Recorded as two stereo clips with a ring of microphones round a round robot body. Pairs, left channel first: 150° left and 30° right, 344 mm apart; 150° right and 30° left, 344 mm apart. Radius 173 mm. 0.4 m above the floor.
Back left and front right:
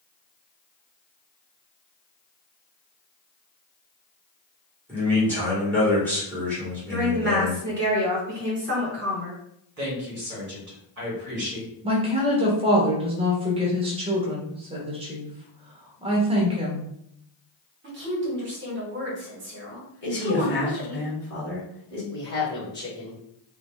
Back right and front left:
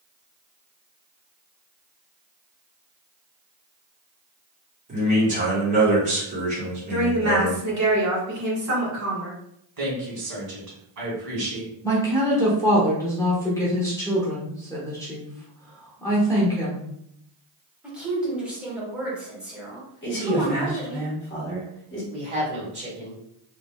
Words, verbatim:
In the meantime, another excursion was being During the begun. Mass, Snegiryov became somewhat calmer. My Canada father does not forget his children, said the chief. I thank him. Is he Go a on. fast man, father? Is We have no chicken.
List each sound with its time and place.
4.9 s a man speaking: 70° left, 1.5 m
6.9 s a woman speaking: 10° left, 1.7 m
9.8 s a woman speaking: 20° left, 1.9 m
11.8 s a woman speaking: 80° right, 0.8 m
17.8 s a woman speaking: 55° right, 1.0 m
20.0 s a man speaking: straight behind, 1.6 m
22.1 s a woman speaking: 75° left, 1.6 m